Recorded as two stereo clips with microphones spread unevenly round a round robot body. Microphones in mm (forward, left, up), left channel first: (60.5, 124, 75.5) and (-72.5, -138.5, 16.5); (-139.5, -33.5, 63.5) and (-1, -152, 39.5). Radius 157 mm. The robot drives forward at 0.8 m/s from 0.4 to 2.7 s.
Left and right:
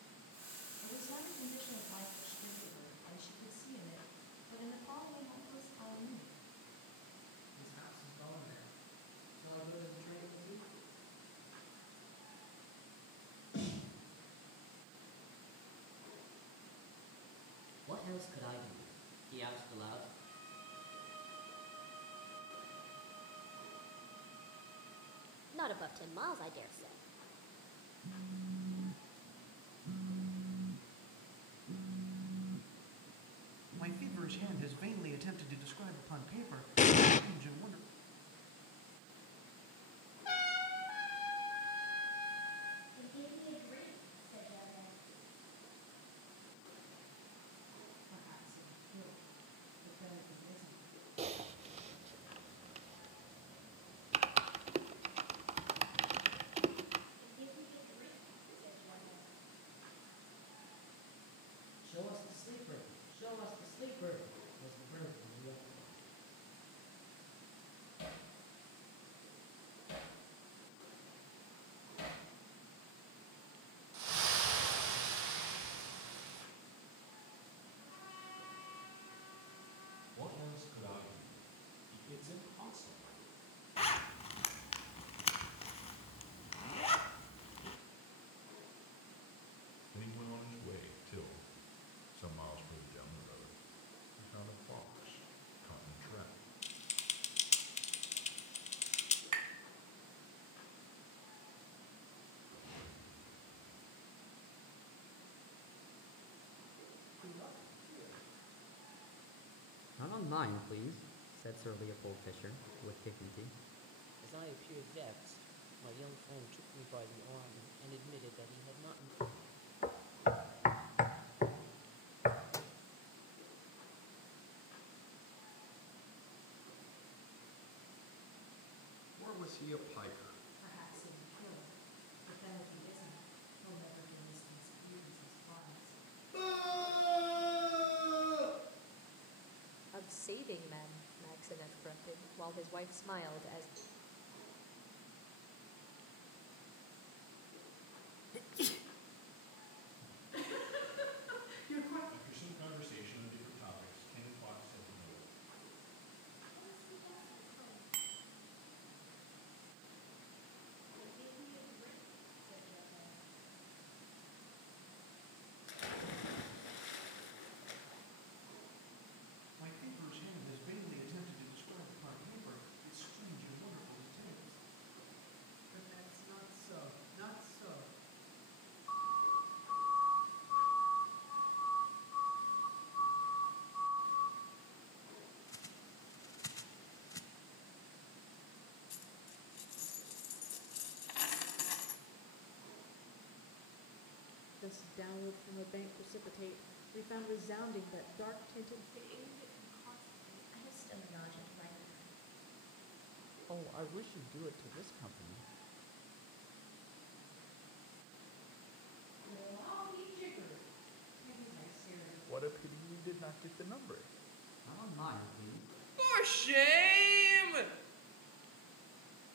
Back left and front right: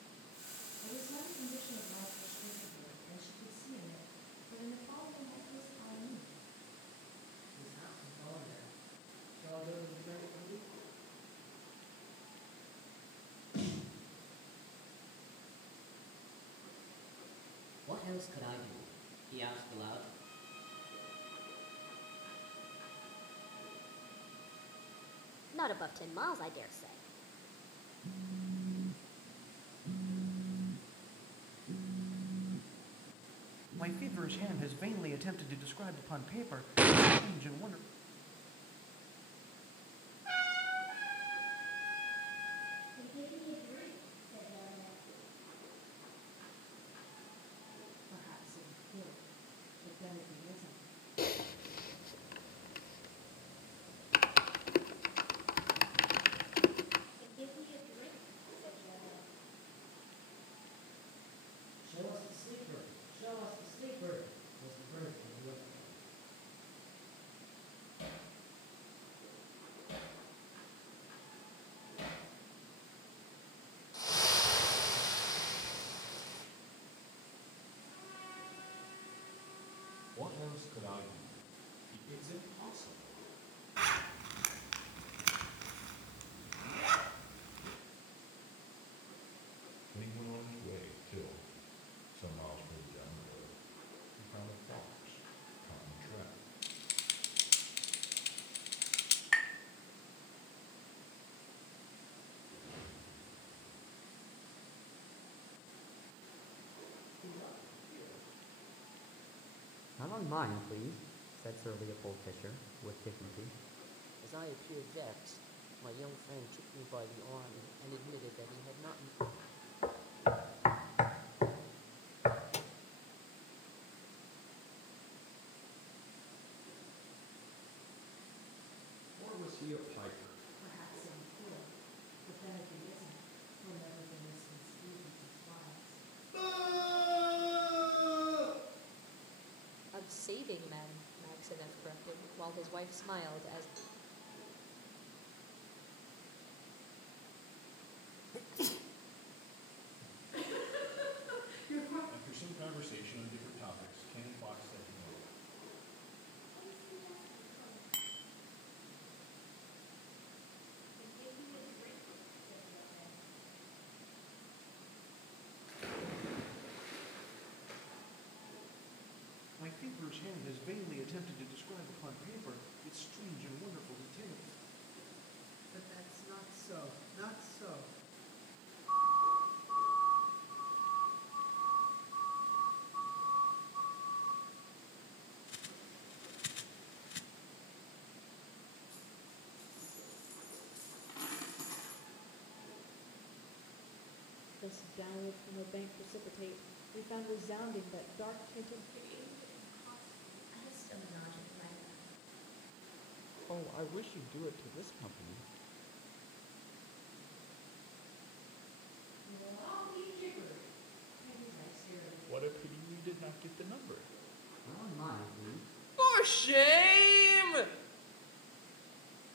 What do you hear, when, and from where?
0.8 s a woman speaking: 70° left, 4 m; by 6.3 s 95° left, 3.5 m
7.6 s a man speaking: 25° left, 7 m
13.5 s a snare drum: 115° left, 10 m
17.9 s a man speaking: 75° right, 3.5 m
20.2 s a violin: 170° left, 5.5 m
25.5 s a woman speaking: 150° right, 0.9 m
28.0 s a phone buzzing: 75° right, 1.0 m
33.8 s a man speaking: 115° right, 1.8 m
36.8 s an explosion: 5° left, 0.5 m
40.2 s a trumpet: 40° left, 3 m
43.0 s a woman speaking: 70° left, 4 m
48.1 s a woman speaking: 105° right, 4 m
51.2 s typing on a keyboard: 175° right, 0.5 m
57.2 s a woman speaking: 160° right, 8 m
61.8 s a man speaking: 15° left, 7 m
68.0 s hammering: 110° left, 5.5 m
73.9 s a splash: 150° right, 3 m
77.8 s a trumpet: 75° left, 4 m
80.2 s a man speaking: 105° right, 8.5 m
82.1 s a man speaking: 45° right, 3.5 m
83.8 s a zipper: 10° right, 1.1 m
89.9 s a man speaking: 100° left, 2.5 m
96.6 s typing on a keyboard: 135° left, 0.8 m
99.3 s tapping: 130° right, 1.9 m
102.5 s a whoosh: 50° left, 7 m
106.9 s a man speaking: 170° left, 8.5 m
110.0 s a man speaking: 60° left, 1.0 m
114.2 s a woman speaking: 85° right, 1.3 m
119.2 s knocking: 125° left, 0.9 m
122.5 s a microwave: 155° left, 0.7 m
129.2 s a man speaking: 20° left, 3 m
130.6 s a woman speaking: 55° left, 6 m
136.3 s a scream: 120° left, 6.5 m
139.9 s a woman speaking: 30° right, 1.3 m
143.8 s a cowbell: 55° right, 4 m
148.3 s a sneeze: 70° left, 0.9 m
150.0 s a giggle: 110° left, 5.5 m
152.1 s a man speaking: 100° right, 8 m
156.6 s a woman speaking: 110° left, 2.5 m
157.9 s a bicycle bell: 100° right, 2 m
161.0 s a woman speaking: 170° left, 9.5 m
165.7 s a splash: 50° left, 1.8 m
169.6 s a man speaking: 125° right, 8.5 m
175.7 s a man speaking: 110° right, 5.5 m
178.9 s a siren: 45° left, 6 m; by 184.3 s 25° left, 8 m
185.5 s a bird: 145° left, 0.8 m
188.9 s a dropped coin: 65° left, 1.2 m
194.6 s a woman speaking: 105° left, 1.0 m
198.9 s a woman speaking: 35° right, 4 m
200.5 s a woman speaking: 120° left, 3.5 m
203.5 s a man speaking: 170° right, 1.1 m
209.3 s a woman speaking: 120° left, 7.5 m
212.3 s a man speaking: 25° right, 1.3 m
214.7 s a man speaking: 65° left, 3.5 m
216.0 s a shout: 150° right, 1.4 m